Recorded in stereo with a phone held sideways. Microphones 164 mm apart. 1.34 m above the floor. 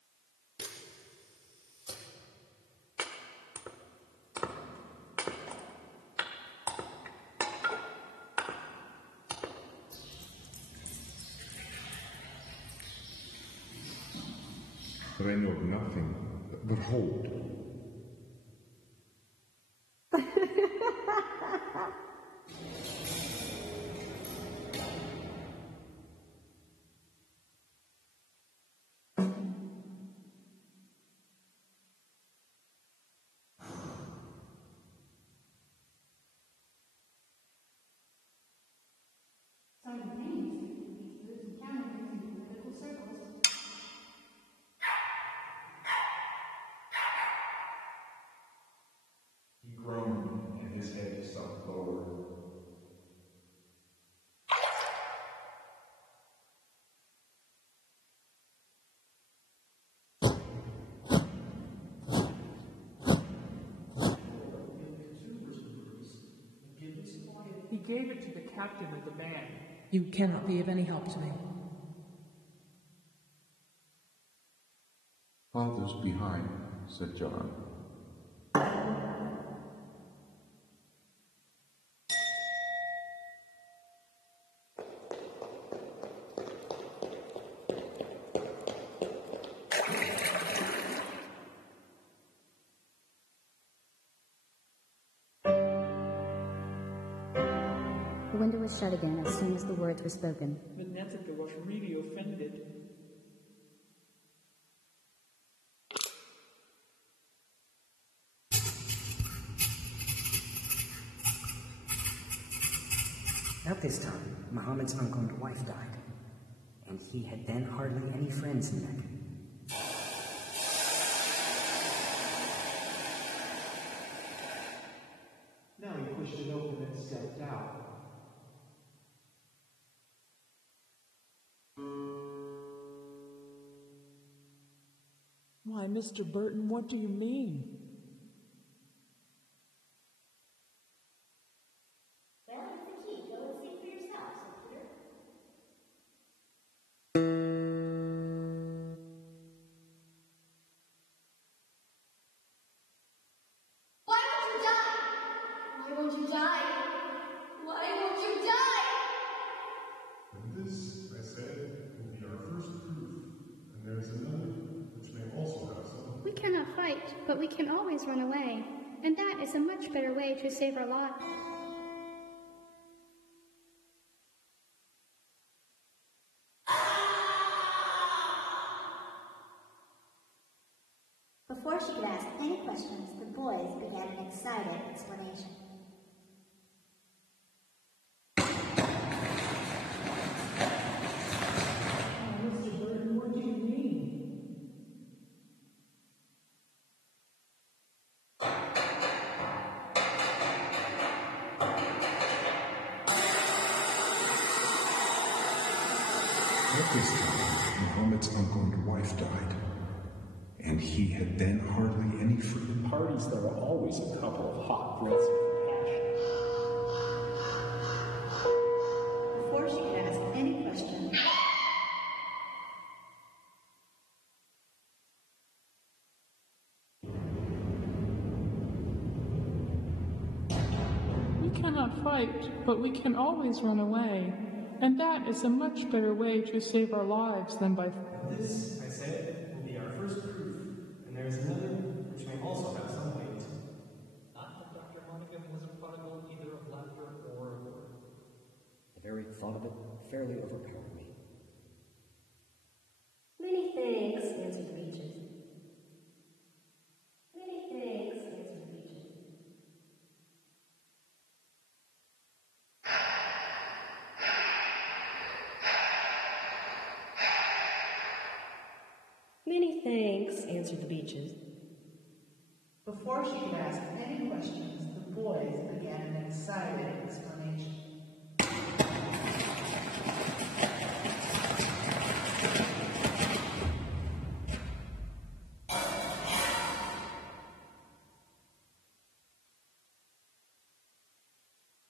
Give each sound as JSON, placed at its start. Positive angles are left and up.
{"t": 0.6, "sound": "a camera shutter", "side_deg": -30, "distance_m": 3.0}
{"t": 3.0, "sound": "chopping", "side_deg": -15, "distance_m": 1.7}
{"t": 9.9, "sound": "footsteps", "side_deg": 55, "distance_m": 3.5}
{"t": 15.2, "sound": "a man speaking", "side_deg": 70, "distance_m": 1.2}
{"t": 20.1, "sound": "laughter", "side_deg": -20, "distance_m": 0.6}
{"t": 22.5, "sound": "a dropped coin", "side_deg": 70, "distance_m": 9.0}
{"t": 29.2, "sound": "a snare drum", "side_deg": 15, "distance_m": 1.1}
{"t": 33.6, "sound": "breathing", "side_deg": 0, "distance_m": 7.5}
{"t": 39.8, "sound": "a woman speaking", "side_deg": 25, "distance_m": 8.0}
{"t": 43.4, "sound": "sawing", "side_deg": 75, "distance_m": 0.8}
{"t": 44.8, "sound": "a dog barking", "side_deg": 80, "distance_m": 8.5}
{"t": 49.6, "sound": "a man speaking", "side_deg": 40, "distance_m": 6.5}
{"t": 54.5, "sound": "a splash", "side_deg": 40, "distance_m": 1.8}
{"t": 60.2, "sound": "a whoosh", "side_deg": 30, "distance_m": 0.5}
{"t": 64.3, "sound": "a man speaking", "side_deg": 70, "distance_m": 9.0}
{"t": 67.7, "sound": "a woman speaking", "side_deg": -25, "distance_m": 1.4}
{"t": 69.9, "sound": "a woman speaking", "side_deg": -75, "distance_m": 1.4}
{"t": 75.5, "sound": "a man speaking", "side_deg": 25, "distance_m": 1.9}
{"t": 78.5, "sound": "a thud", "side_deg": -20, "distance_m": 5.0}
{"t": 82.1, "sound": "a clink", "side_deg": -25, "distance_m": 6.0}
{"t": 84.8, "sound": "running footsteps", "side_deg": 20, "distance_m": 5.5}
{"t": 89.7, "sound": "a splash", "side_deg": 70, "distance_m": 1.0}
{"t": 95.5, "sound": "a piano", "side_deg": -15, "distance_m": 4.0}
{"t": 98.3, "sound": "a woman speaking", "side_deg": 15, "distance_m": 0.5}
{"t": 100.8, "sound": "a woman speaking", "side_deg": 55, "distance_m": 1.6}
{"t": 105.9, "sound": "crushing", "side_deg": 35, "distance_m": 0.6}
{"t": 108.5, "sound": "writing", "side_deg": 10, "distance_m": 1.6}
{"t": 113.6, "sound": "a man speaking", "side_deg": -20, "distance_m": 1.9}
{"t": 119.7, "sound": "a hiss", "side_deg": 50, "distance_m": 4.5}
{"t": 125.8, "sound": "a man speaking", "side_deg": 10, "distance_m": 3.0}
{"t": 131.8, "sound": "a guitar", "side_deg": 5, "distance_m": 8.5}
{"t": 135.7, "sound": "a woman speaking", "side_deg": 30, "distance_m": 0.6}
{"t": 142.5, "sound": "a woman speaking", "side_deg": 50, "distance_m": 6.5}
{"t": 147.2, "sound": "a guitar", "side_deg": 70, "distance_m": 0.6}
{"t": 154.1, "sound": "a shout", "side_deg": 25, "distance_m": 9.0}
{"t": 160.3, "sound": "a man speaking", "side_deg": -20, "distance_m": 9.5}
{"t": 166.2, "sound": "a woman speaking", "side_deg": -60, "distance_m": 0.8}
{"t": 171.2, "sound": "a guitar", "side_deg": 80, "distance_m": 9.0}
{"t": 176.7, "sound": "a scream", "side_deg": 25, "distance_m": 7.0}
{"t": 181.5, "sound": "a woman speaking", "side_deg": 20, "distance_m": 3.0}
{"t": 188.4, "sound": "crumpling", "side_deg": -5, "distance_m": 5.5}
{"t": 192.1, "sound": "a woman speaking", "side_deg": 30, "distance_m": 5.5}
{"t": 198.4, "sound": "hammering", "side_deg": 40, "distance_m": 2.5}
{"t": 203.1, "sound": "a hair dryer", "side_deg": 30, "distance_m": 2.0}
{"t": 206.7, "sound": "a man speaking", "side_deg": 70, "distance_m": 2.0}
{"t": 212.7, "sound": "a man speaking", "side_deg": -50, "distance_m": 2.0}
{"t": 215.1, "sound": "a bell", "side_deg": 40, "distance_m": 2.5}
{"t": 219.3, "sound": "a woman speaking", "side_deg": -75, "distance_m": 3.5}
{"t": 221.1, "sound": "a scream", "side_deg": 80, "distance_m": 9.0}
{"t": 227.0, "sound": "a sliding door", "side_deg": 50, "distance_m": 8.5}
{"t": 231.4, "sound": "a woman speaking", "side_deg": 30, "distance_m": 0.9}
{"t": 238.1, "sound": "a man speaking", "side_deg": 15, "distance_m": 9.0}
{"t": 244.3, "sound": "a man speaking", "side_deg": -30, "distance_m": 5.5}
{"t": 249.0, "sound": "a man speaking", "side_deg": 60, "distance_m": 1.6}
{"t": 253.4, "sound": "a woman speaking", "side_deg": -15, "distance_m": 3.5}
{"t": 257.3, "sound": "a woman speaking", "side_deg": 15, "distance_m": 8.0}
{"t": 262.9, "sound": "breathing", "side_deg": -80, "distance_m": 1.4}
{"t": 269.5, "sound": "a woman speaking", "side_deg": 45, "distance_m": 1.2}
{"t": 272.9, "sound": "a woman speaking", "side_deg": -20, "distance_m": 6.5}
{"t": 278.4, "sound": "crumpling", "side_deg": -50, "distance_m": 2.0}
{"t": 283.6, "sound": "an explosion", "side_deg": -40, "distance_m": 5.5}
{"t": 285.7, "sound": "dishes clattering", "side_deg": 40, "distance_m": 6.0}